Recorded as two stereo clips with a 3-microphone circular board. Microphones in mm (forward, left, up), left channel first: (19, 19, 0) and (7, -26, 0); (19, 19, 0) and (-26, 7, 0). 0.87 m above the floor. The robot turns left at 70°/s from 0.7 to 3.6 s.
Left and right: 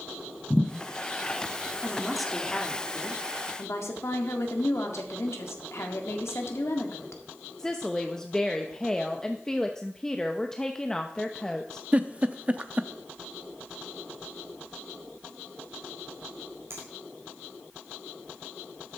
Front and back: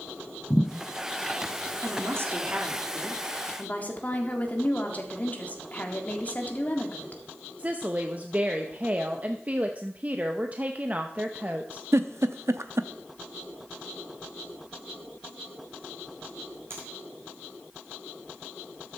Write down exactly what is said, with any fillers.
Emma must do Harriet good, and by supplying her with a new object of interest, Harriet may be said to do Emma good. Cicely was very pale, and Felix and Peter were taking off their coats.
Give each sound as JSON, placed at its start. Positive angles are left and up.
{"t": 0.5, "sound": "a thud", "azimuth_deg": 30, "distance_m": 4.5}
{"t": 1.8, "sound": "a woman speaking", "azimuth_deg": -170, "distance_m": 1.8}
{"t": 7.6, "sound": "a woman speaking", "azimuth_deg": 150, "distance_m": 0.7}
{"t": 11.9, "sound": "a giggle", "azimuth_deg": -165, "distance_m": 0.6}
{"t": 16.7, "sound": "a finger snap", "azimuth_deg": -135, "distance_m": 4.0}